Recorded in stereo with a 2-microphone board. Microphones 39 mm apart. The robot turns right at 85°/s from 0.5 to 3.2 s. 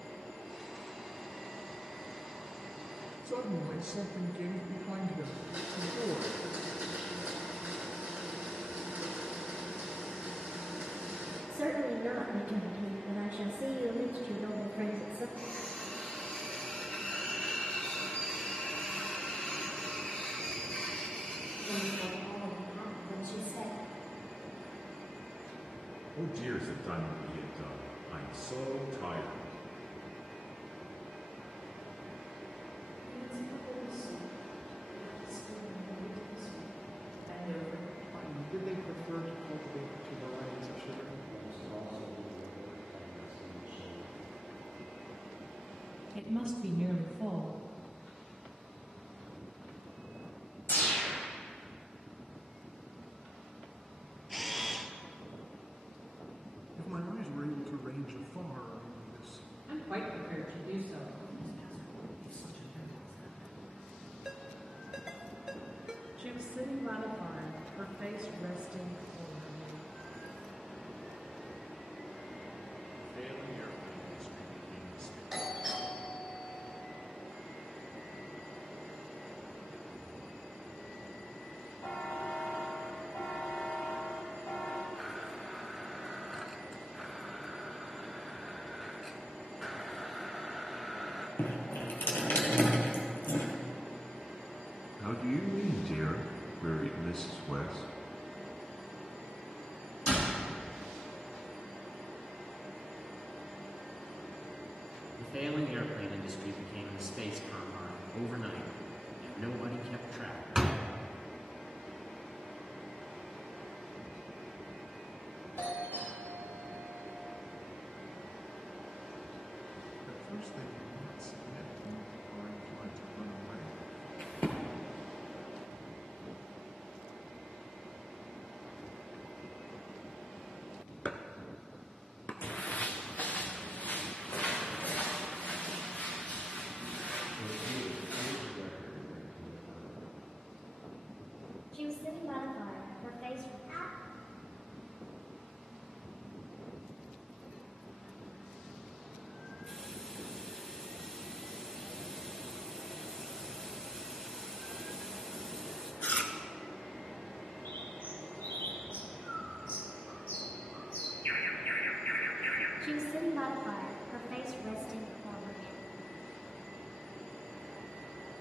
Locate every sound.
3.2 s a woman speaking: 30° right (ahead or behind), 1.6 m
5.2 s a blender: 55° right (ahead or behind), 5.5 m
11.5 s a woman speaking: 50° right (ahead or behind), 1.8 m
15.4 s cutlery clinking: 50° left (ahead or behind), 3 m
21.7 s a woman speaking: 65° left (ahead or behind), 5.5 m
26.2 s a man speaking: 20° right (ahead or behind), 1.5 m
33.1 s a woman speaking: 20° right (ahead or behind), 5.5 m
38.1 s a man speaking: centre (ahead or behind), 3 m
41.3 s a man speaking: 60° right (ahead or behind), 3.5 m
46.1 s a woman speaking: 20° right (ahead or behind), 3 m
50.7 s a whoosh: 70° left (ahead or behind), 5.5 m
54.3 s a camera shutter: centre (ahead or behind), 0.8 m
56.8 s a man speaking: 5° left (ahead or behind), 1.2 m
59.7 s a woman speaking: 55° right (ahead or behind), 5.5 m
61.1 s a man speaking: 30° left (ahead or behind), 5.5 m
64.2 s a ringtone: 15° right (ahead or behind), 1.1 m
66.2 s a woman speaking: 30° right (ahead or behind), 1.6 m
73.0 s a man speaking: 20° left (ahead or behind), 1.7 m
75.3 s a doorbell: 10° right (ahead or behind), 3 m
81.8 s a buzzer: 75° left (ahead or behind), 4 m
85.0 s a blender: 5° right (ahead or behind), 1.1 m
91.4 s dripping: 70° left (ahead or behind), 2 m
95.0 s a man speaking: 15° left (ahead or behind), 1.1 m
100.1 s a door slam: 45° left (ahead or behind), 5 m
105.2 s a man speaking: 20° right (ahead or behind), 1.9 m
110.5 s a door slam: 15° right (ahead or behind), 0.9 m
115.6 s a doorbell: 70° left (ahead or behind), 4.5 m
120.1 s a man speaking: 20° left (ahead or behind), 1.4 m
124.2 s a crack: 65° left (ahead or behind), 2 m
131.1 s chopping: 45° left (ahead or behind), 0.9 m
132.4 s footsteps: 45° left (ahead or behind), 0.7 m
137.4 s a man speaking: 20° right (ahead or behind), 5 m
141.7 s a woman speaking: 20° left (ahead or behind), 3 m
143.7 s a child speaking: 30° left (ahead or behind), 2.5 m
149.7 s frying: 25° left (ahead or behind), 2 m
156.0 s chewing: 50° left (ahead or behind), 0.9 m
157.7 s a bird: 70° left (ahead or behind), 1.4 m
162.8 s a woman speaking: 20° right (ahead or behind), 1.3 m